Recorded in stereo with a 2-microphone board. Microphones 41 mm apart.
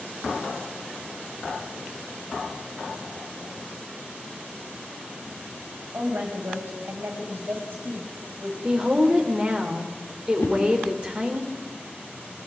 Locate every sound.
5.9 s a woman speaking: 65° right (ahead or behind), 6 m; by 8.5 s 50° right (ahead or behind), 6.5 m
8.6 s a woman speaking: 35° right (ahead or behind), 2.5 m
10.4 s a whoosh: 85° left, 3 m